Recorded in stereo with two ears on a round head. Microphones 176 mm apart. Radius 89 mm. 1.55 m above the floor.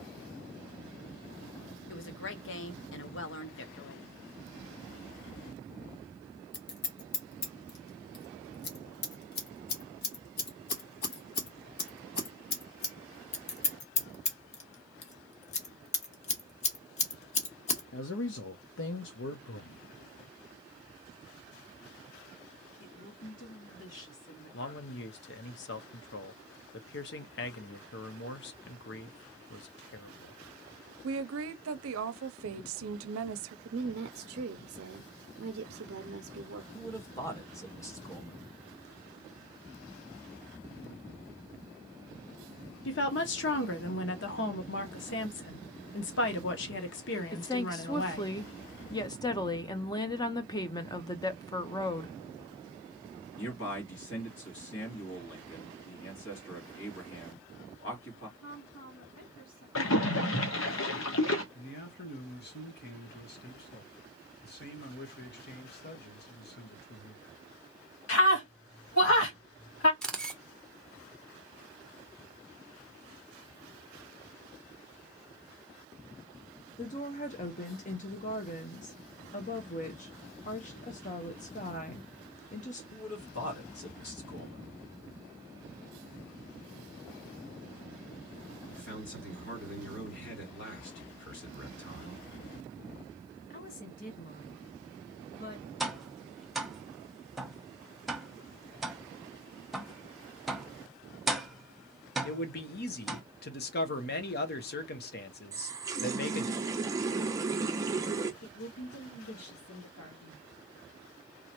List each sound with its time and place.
1.9 s a woman speaking: 65° left (ahead or behind), 0.8 m
6.5 s scissors: 55° left (ahead or behind), 1.2 m
13.3 s scissors: 35° left (ahead or behind), 0.9 m
17.9 s a man speaking: 70° left (ahead or behind), 0.6 m
22.8 s a woman speaking: 85° left, 2.5 m
24.5 s a man speaking: 60° left (ahead or behind), 0.6 m
31.0 s a woman speaking: 80° right, 0.6 m
33.6 s a woman speaking: 55° right (ahead or behind), 0.6 m
36.7 s a man speaking: 15° left (ahead or behind), 1.4 m
42.9 s a woman speaking: 60° left (ahead or behind), 0.9 m
47.3 s a woman speaking: 20° left (ahead or behind), 0.7 m
53.4 s a man speaking: 70° left (ahead or behind), 2.5 m
58.4 s a woman speaking: 85° left, 2.5 m
59.8 s a splash: 70° left (ahead or behind), 1.0 m
61.5 s a man speaking: 55° left (ahead or behind), 1.5 m
68.1 s a scream: 85° left, 2 m
70.0 s a camera shutter: 5° left (ahead or behind), 0.9 m
76.8 s a woman speaking: 40° left (ahead or behind), 0.8 m
82.9 s a man speaking: 80° left, 2.5 m
88.7 s a man speaking: 65° left (ahead or behind), 3 m
93.5 s a woman speaking: 45° left (ahead or behind), 1.4 m
95.8 s tapping: centre (ahead or behind), 0.7 m
102.2 s a man speaking: 55° left (ahead or behind), 0.9 m
105.5 s a running tap: 15° right (ahead or behind), 0.6 m
108.4 s a woman speaking: 85° left, 1.4 m